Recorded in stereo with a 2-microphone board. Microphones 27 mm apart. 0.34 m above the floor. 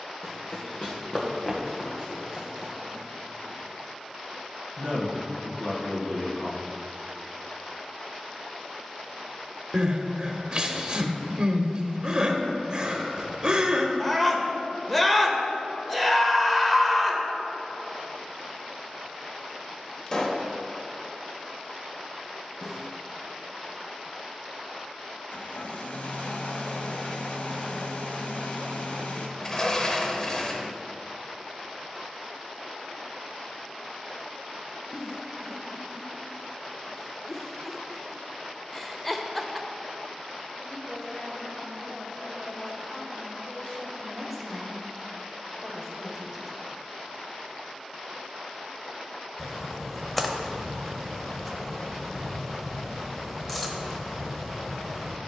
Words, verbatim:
No, not really a problem. We will try to find out more about common migration next time. Focus creativity.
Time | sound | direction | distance
0.2 | running footsteps | 40° left (ahead or behind) | 1.7 m
4.8 | a man speaking | 40° left (ahead or behind) | 3 m
9.7 | crying | 30° right (ahead or behind) | 1.0 m
14.0 | a scream | 10° left (ahead or behind) | 1.0 m
20.1 | a pop | 30° left (ahead or behind) | 0.9 m
22.6 | a snare drum | 20° right (ahead or behind) | 1.0 m
25.3 | a hair dryer | 70° left (ahead or behind) | 0.8 m
29.4 | a sliding door | 30° left (ahead or behind) | 0.8 m
34.9 | a giggle | 5° left (ahead or behind) | 0.5 m
40.6 | a woman speaking | 30° left (ahead or behind) | 1.7 m
44.0 | a woman speaking | centre (ahead or behind) | 1.3 m
49.4 | a splash | 5° left (ahead or behind) | 0.8 m